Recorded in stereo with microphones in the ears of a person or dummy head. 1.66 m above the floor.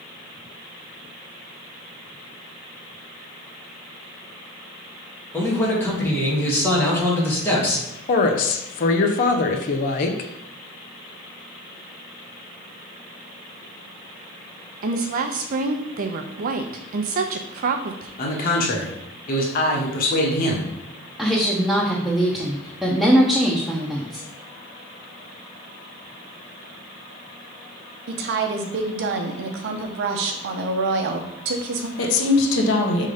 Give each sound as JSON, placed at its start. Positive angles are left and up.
{"t": 5.3, "sound": "a man speaking", "side_deg": 10, "distance_m": 2.5}
{"t": 8.1, "sound": "a woman speaking", "side_deg": 45, "distance_m": 0.7}
{"t": 14.8, "sound": "a woman speaking", "side_deg": -50, "distance_m": 0.7}
{"t": 18.2, "sound": "a man speaking", "side_deg": 55, "distance_m": 1.4}
{"t": 21.2, "sound": "a woman speaking", "side_deg": 0, "distance_m": 0.8}
{"t": 28.1, "sound": "a woman speaking", "side_deg": -70, "distance_m": 0.9}
{"t": 32.0, "sound": "a woman speaking", "side_deg": 80, "distance_m": 1.2}